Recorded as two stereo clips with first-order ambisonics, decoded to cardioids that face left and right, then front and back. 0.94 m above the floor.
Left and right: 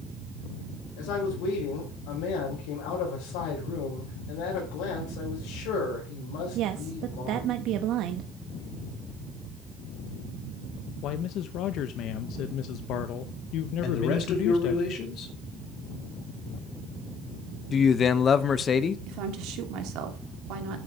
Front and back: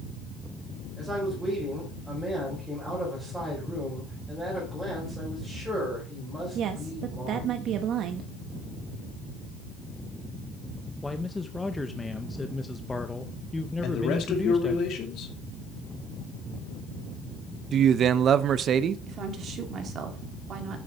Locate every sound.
1.0 s a man speaking: 90° left, 4.5 m
6.5 s a woman speaking: 130° right, 0.8 m
11.0 s a man speaking: 80° left, 0.6 m
13.8 s a man speaking: 45° left, 2.5 m
17.7 s a man speaking: 140° left, 0.6 m
19.1 s a woman speaking: 125° right, 2 m